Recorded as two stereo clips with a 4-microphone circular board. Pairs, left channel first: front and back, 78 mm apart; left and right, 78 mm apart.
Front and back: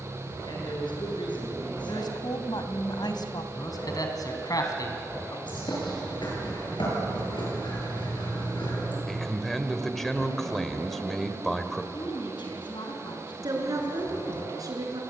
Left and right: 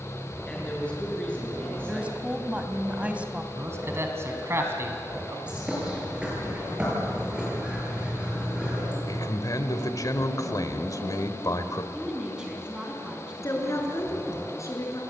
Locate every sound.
0.5 s a man speaking: 15° left, 6 m
1.9 s a woman speaking: 15° right, 2.5 m
3.5 s a man speaking: 35° right, 3 m
5.5 s a bird: 10° right, 9 m
9.1 s a man speaking: 85° left, 1.7 m
11.9 s a woman speaking: 10° right, 4 m
13.4 s a woman speaking: 140° left, 5.5 m